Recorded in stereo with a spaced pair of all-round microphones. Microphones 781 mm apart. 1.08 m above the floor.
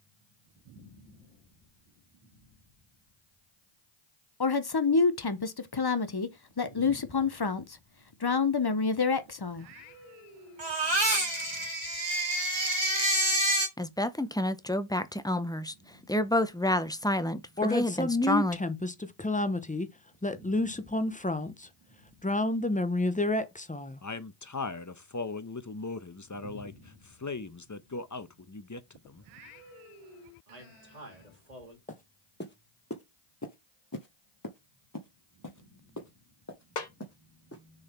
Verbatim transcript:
Or had some new tempest of calamity let loose upon France drowned the memory of their exile? As Beth and Kenneth drove back to Elmhurst, they were both rather silent, for or they had been strongly... Or had some new tempest of calamity let loose upon France drowned the memory of their exile? I am tired of following little motives that are like flames that go out when you get to them. I am tired of following...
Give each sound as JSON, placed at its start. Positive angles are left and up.
{"t": 4.4, "sound": "a woman speaking", "side_deg": 30, "distance_m": 0.7}
{"t": 10.6, "sound": "a baby crying", "side_deg": -60, "distance_m": 2.0}
{"t": 13.8, "sound": "a woman speaking", "side_deg": 5, "distance_m": 0.6}
{"t": 17.6, "sound": "a woman speaking", "side_deg": 10, "distance_m": 0.6}
{"t": 24.0, "sound": "a man speaking", "side_deg": 25, "distance_m": 0.7}
{"t": 30.5, "sound": "a man speaking", "side_deg": -55, "distance_m": 2.5}
{"t": 31.9, "sound": "footsteps", "side_deg": 10, "distance_m": 1.7}
{"t": 36.8, "sound": "a snare drum", "side_deg": 65, "distance_m": 1.4}